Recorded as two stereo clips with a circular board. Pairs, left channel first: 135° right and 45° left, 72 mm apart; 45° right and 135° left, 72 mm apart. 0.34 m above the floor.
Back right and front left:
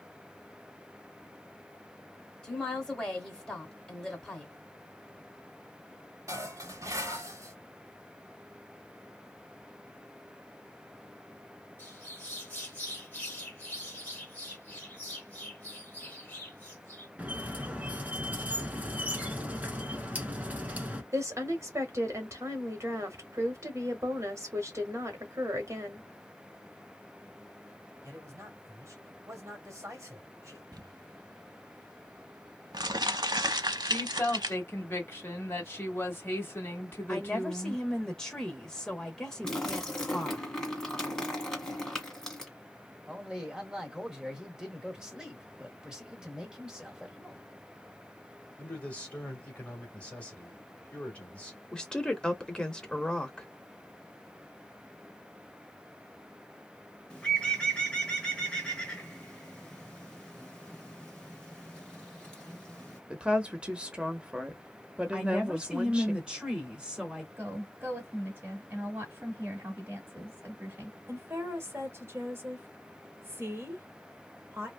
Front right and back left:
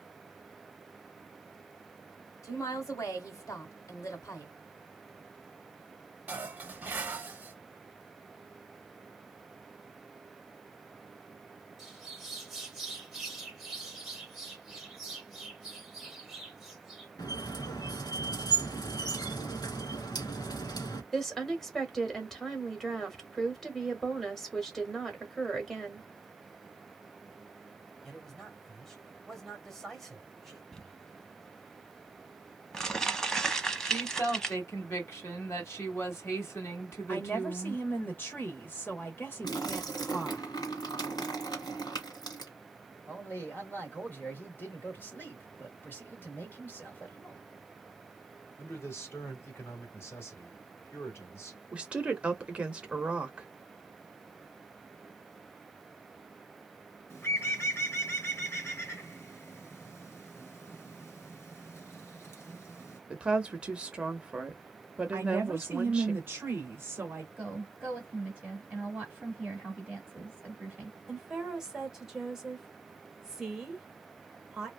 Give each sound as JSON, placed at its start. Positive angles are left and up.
{"t": 2.4, "sound": "a woman speaking", "azimuth_deg": -60, "distance_m": 1.9}
{"t": 6.3, "sound": "dishes clattering", "azimuth_deg": 75, "distance_m": 0.9}
{"t": 11.8, "sound": "a bird", "azimuth_deg": -140, "distance_m": 1.3}
{"t": 17.2, "sound": "a squeak", "azimuth_deg": -25, "distance_m": 0.7}
{"t": 21.1, "sound": "a woman speaking", "azimuth_deg": 40, "distance_m": 1.2}
{"t": 28.0, "sound": "a man speaking", "azimuth_deg": 40, "distance_m": 1.5}
{"t": 30.7, "sound": "crumpling", "azimuth_deg": 35, "distance_m": 0.6}
{"t": 33.8, "sound": "a woman speaking", "azimuth_deg": -85, "distance_m": 1.4}
{"t": 37.1, "sound": "a woman speaking", "azimuth_deg": -65, "distance_m": 1.0}
{"t": 39.4, "sound": "a splash", "azimuth_deg": -55, "distance_m": 1.6}
{"t": 43.1, "sound": "a man speaking", "azimuth_deg": -25, "distance_m": 1.3}
{"t": 48.6, "sound": "a man speaking", "azimuth_deg": -75, "distance_m": 1.7}
{"t": 51.7, "sound": "a woman speaking", "azimuth_deg": 170, "distance_m": 0.8}
{"t": 57.1, "sound": "a bird", "azimuth_deg": -65, "distance_m": 1.2}
{"t": 63.1, "sound": "a woman speaking", "azimuth_deg": 90, "distance_m": 0.8}
{"t": 65.1, "sound": "a woman speaking", "azimuth_deg": 110, "distance_m": 1.5}
{"t": 67.4, "sound": "a woman speaking", "azimuth_deg": 80, "distance_m": 1.4}
{"t": 71.1, "sound": "a woman speaking", "azimuth_deg": 60, "distance_m": 1.1}